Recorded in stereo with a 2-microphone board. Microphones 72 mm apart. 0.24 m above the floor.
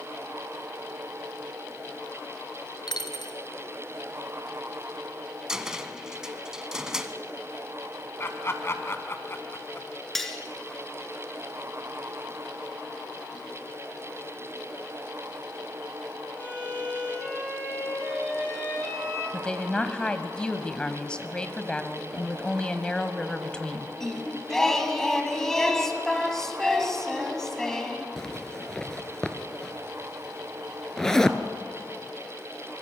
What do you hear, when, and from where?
2.9 s a dropped coin: 75° left (ahead or behind), 1.2 m
5.5 s a cupboard door: 10° right (ahead or behind), 0.9 m
8.2 s laughter: 40° left (ahead or behind), 2 m
10.2 s cutlery clinking: 5° left (ahead or behind), 1.7 m
16.4 s a violin: 30° left (ahead or behind), 8 m
19.3 s a woman speaking: 15° left (ahead or behind), 1.1 m
24.0 s singing: 5° left (ahead or behind), 1.6 m
28.2 s a zipper: 5° left (ahead or behind), 0.9 m